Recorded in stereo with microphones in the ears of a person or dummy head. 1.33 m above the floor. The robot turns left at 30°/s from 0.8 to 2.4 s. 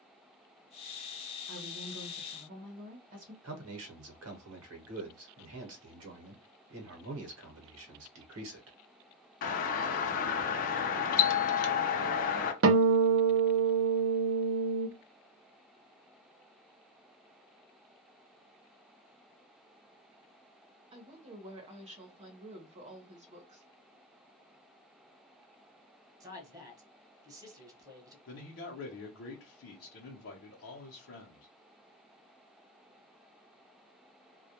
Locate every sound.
1.5 s a woman speaking: 70° right (ahead or behind), 0.7 m; by 3.3 s 40° right (ahead or behind), 0.7 m
3.4 s a man speaking: 80° right, 1.0 m
9.4 s a doorbell: 45° left (ahead or behind), 0.6 m
12.6 s a guitar: 65° right (ahead or behind), 0.5 m
20.9 s a woman speaking: 30° right (ahead or behind), 0.8 m
26.2 s a man speaking: 25° right (ahead or behind), 1.0 m
28.3 s a man speaking: 80° left, 0.7 m